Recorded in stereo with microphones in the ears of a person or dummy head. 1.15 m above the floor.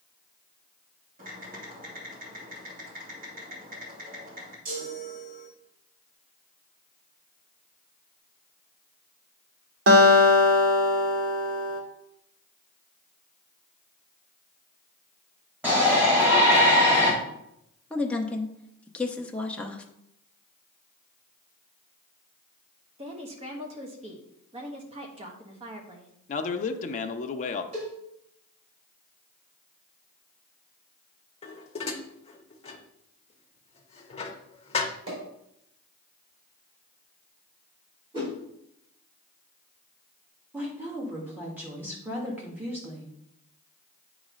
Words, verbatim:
Mother Duncan, the kisses wash off. Dandy scrambled to his feet, letting his pipe drop in the fireplace. Now there lived a man a little way off. "Why, no," replied Joyce, rather confusedly.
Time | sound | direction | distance
1.2 | typing on a keyboard | 45° right (ahead or behind) | 2.5 m
4.7 | a chime | 50° right (ahead or behind) | 3 m
9.9 | a guitar | 70° right (ahead or behind) | 1.5 m
15.6 | a shout | 10° right (ahead or behind) | 3 m
17.9 | a woman speaking | 5° left (ahead or behind) | 0.7 m
23.0 | a woman speaking | 30° right (ahead or behind) | 1.2 m
26.3 | a man speaking | 45° left (ahead or behind) | 0.7 m
27.7 | a cowbell | 35° right (ahead or behind) | 3 m
31.4 | dishes clattering | 30° left (ahead or behind) | 0.8 m
35.1 | a pop | 35° right (ahead or behind) | 4.5 m
38.1 | a whoosh | 25° right (ahead or behind) | 3.5 m
40.5 | a woman speaking | 10° right (ahead or behind) | 1.7 m